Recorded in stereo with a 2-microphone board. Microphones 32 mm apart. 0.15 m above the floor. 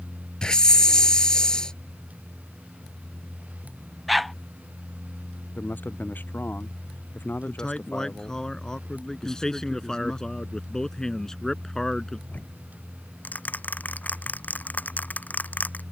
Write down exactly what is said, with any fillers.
It must have been a strong, if not a the justifiable. Tight white collar awkwardly He's facing the fire cloud with both hands gripped hard to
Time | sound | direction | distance
0.4 | a hiss | 25° left (ahead or behind) | ?
4.1 | a dog barking | centre (ahead or behind) | ?
5.5 | a man speaking | 85° left | ?
7.5 | a man speaking | 20° left (ahead or behind) | ?
9.2 | a man speaking | 15° left (ahead or behind) | ?
12.3 | ticking | 60° left (ahead or behind) | ?